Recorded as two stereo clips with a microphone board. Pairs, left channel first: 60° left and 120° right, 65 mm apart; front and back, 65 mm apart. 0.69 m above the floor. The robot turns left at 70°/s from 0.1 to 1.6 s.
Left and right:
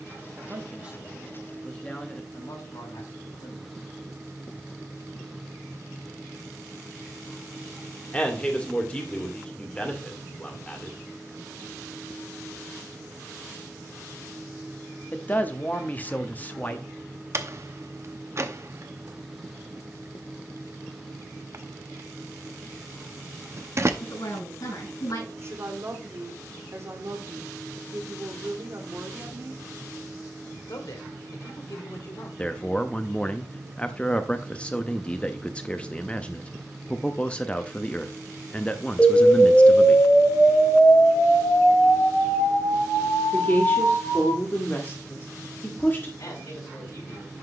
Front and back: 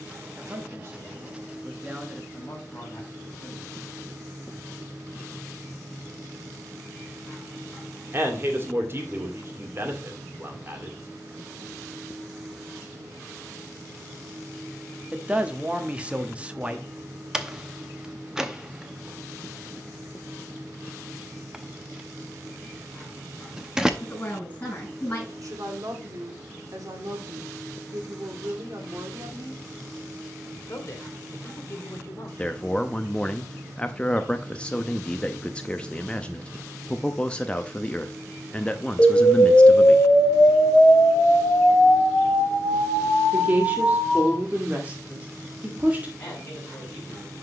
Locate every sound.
0.4 s a man speaking: 150° right, 1.0 m; by 2.2 s 125° left, 1.0 m
2.3 s a man speaking: 60° left, 5.5 m
8.1 s a man speaking: 130° left, 1.9 m
15.1 s a man speaking: 115° left, 0.9 m
17.3 s a door slam: 105° right, 0.7 m
24.0 s a woman speaking: 65° left, 5 m
25.4 s a woman speaking: 160° right, 1.9 m
30.7 s a man speaking: 45° left, 1.9 m
32.4 s a man speaking: 35° left, 0.5 m
39.0 s an explosion: 10° left, 2 m
43.3 s a woman speaking: 120° left, 1.8 m
46.2 s a man speaking: 60° left, 5.5 m